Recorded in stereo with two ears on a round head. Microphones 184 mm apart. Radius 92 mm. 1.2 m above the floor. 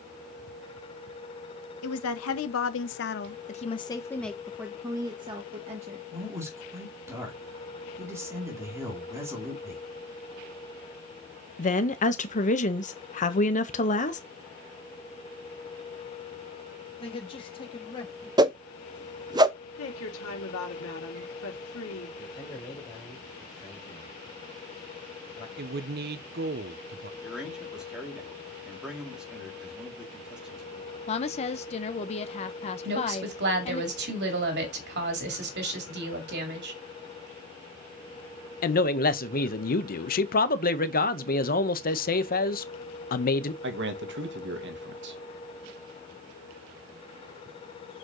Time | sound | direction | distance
1.8 | a woman speaking | 80° left | 1.2 m
6.1 | a man speaking | 15° right (ahead or behind) | 3 m
11.6 | a woman speaking | 40° left (ahead or behind) | 0.7 m
17.0 | a man speaking | 25° left (ahead or behind) | 1.8 m
18.4 | a whoosh | 20° right (ahead or behind) | 0.6 m
19.8 | a woman speaking | 80° left | 2.5 m
22.2 | a man speaking | 25° left (ahead or behind) | 4 m
25.6 | a man speaking | 50° right (ahead or behind) | 0.6 m
27.2 | a man speaking | 5° right (ahead or behind) | 3 m
31.1 | a woman speaking | 30° left (ahead or behind) | 0.7 m
32.9 | a woman speaking | 55° right (ahead or behind) | 2.5 m
38.6 | a man speaking | 45° left (ahead or behind) | 0.8 m
43.6 | a man speaking | 60° right (ahead or behind) | 1.4 m